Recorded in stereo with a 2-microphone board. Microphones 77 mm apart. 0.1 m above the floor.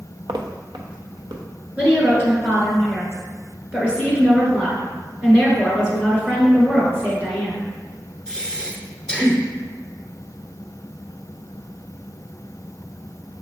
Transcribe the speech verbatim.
Lydia wrote to her father and parents, but received no reply, and therefore was without a friend in the world save Diana.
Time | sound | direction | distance
0.3 | footsteps | 75° right (ahead or behind) | 0.7 m
1.8 | a woman speaking | 15° right (ahead or behind) | 1.7 m
8.3 | breathing | 10° left (ahead or behind) | 1.0 m